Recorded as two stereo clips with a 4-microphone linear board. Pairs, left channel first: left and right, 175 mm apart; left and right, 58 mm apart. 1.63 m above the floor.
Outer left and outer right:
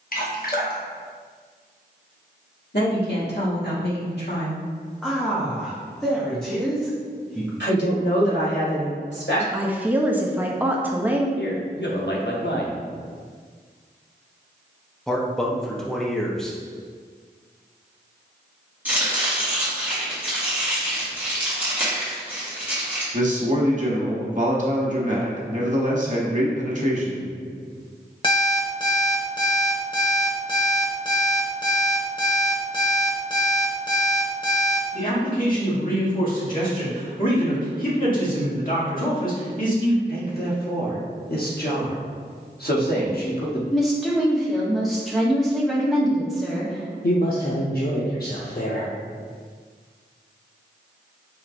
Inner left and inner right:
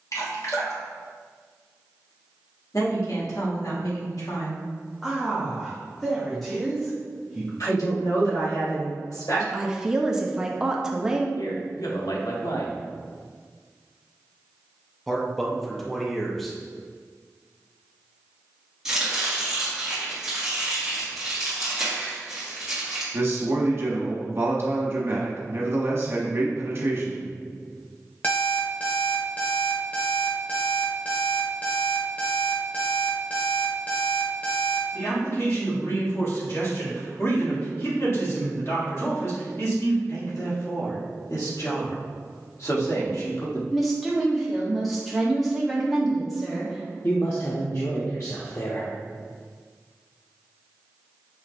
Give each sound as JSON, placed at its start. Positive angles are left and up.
{"t": 0.1, "sound": "dripping", "side_deg": 55, "distance_m": 0.9}
{"t": 2.7, "sound": "a woman speaking", "side_deg": 70, "distance_m": 1.4}
{"t": 5.0, "sound": "a man speaking", "side_deg": 5, "distance_m": 0.8}
{"t": 7.6, "sound": "a woman speaking", "side_deg": 85, "distance_m": 1.9}
{"t": 9.5, "sound": "a woman speaking", "side_deg": -10, "distance_m": 0.6}
{"t": 11.4, "sound": "a man speaking", "side_deg": 80, "distance_m": 0.8}
{"t": 15.1, "sound": "a man speaking", "side_deg": 0, "distance_m": 0.7}
{"t": 18.9, "sound": "chopping", "side_deg": -10, "distance_m": 1.5}
{"t": 23.1, "sound": "a man speaking", "side_deg": -45, "distance_m": 0.9}
{"t": 28.2, "sound": "an alarm clock", "side_deg": 25, "distance_m": 0.8}
{"t": 34.9, "sound": "a man speaking", "side_deg": 50, "distance_m": 1.6}
{"t": 40.1, "sound": "a man speaking", "side_deg": 60, "distance_m": 1.1}
{"t": 43.7, "sound": "a woman speaking", "side_deg": 0, "distance_m": 1.0}
{"t": 47.0, "sound": "a man speaking", "side_deg": 60, "distance_m": 0.5}